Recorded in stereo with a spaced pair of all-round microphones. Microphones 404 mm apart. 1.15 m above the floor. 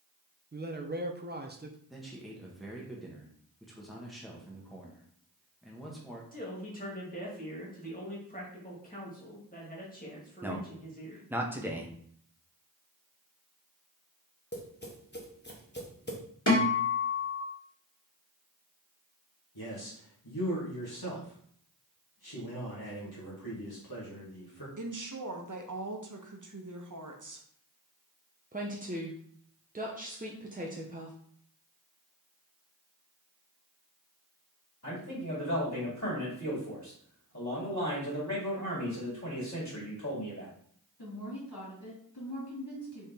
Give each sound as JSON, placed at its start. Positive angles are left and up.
{"t": 0.5, "sound": "a man speaking", "side_deg": -25, "distance_m": 0.5}
{"t": 1.9, "sound": "a man speaking", "side_deg": 0, "distance_m": 1.0}
{"t": 6.3, "sound": "a man speaking", "side_deg": 20, "distance_m": 1.8}
{"t": 10.4, "sound": "a man speaking", "side_deg": -5, "distance_m": 0.7}
{"t": 14.5, "sound": "tapping", "side_deg": 25, "distance_m": 0.9}
{"t": 16.5, "sound": "a guitar", "side_deg": 50, "distance_m": 2.5}
{"t": 19.6, "sound": "a man speaking", "side_deg": 70, "distance_m": 1.5}
{"t": 24.8, "sound": "a woman speaking", "side_deg": -50, "distance_m": 0.9}
{"t": 28.5, "sound": "a woman speaking", "side_deg": -20, "distance_m": 0.6}
{"t": 34.8, "sound": "a man speaking", "side_deg": 40, "distance_m": 2.0}
{"t": 41.0, "sound": "a woman speaking", "side_deg": 80, "distance_m": 3.0}